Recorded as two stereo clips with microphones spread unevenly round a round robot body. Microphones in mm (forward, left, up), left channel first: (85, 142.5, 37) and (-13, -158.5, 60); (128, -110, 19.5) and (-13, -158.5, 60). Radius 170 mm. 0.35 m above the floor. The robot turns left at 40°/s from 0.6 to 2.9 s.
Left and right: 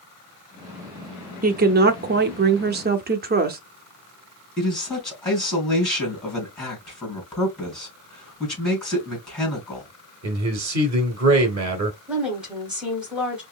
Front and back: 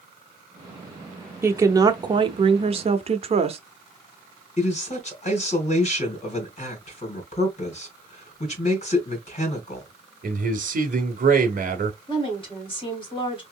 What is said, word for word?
He cannot quite bring herself to trust. It is such isolation of an act from a purpose which makes it mechanical. In his seething gray matter, Leamington seems large.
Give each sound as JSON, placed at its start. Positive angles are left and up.
{"t": 1.4, "sound": "a woman speaking", "azimuth_deg": -70, "distance_m": 0.9}
{"t": 4.6, "sound": "a man speaking", "azimuth_deg": -15, "distance_m": 3.0}
{"t": 10.2, "sound": "a man speaking", "azimuth_deg": -135, "distance_m": 1.3}
{"t": 12.1, "sound": "a woman speaking", "azimuth_deg": -20, "distance_m": 3.0}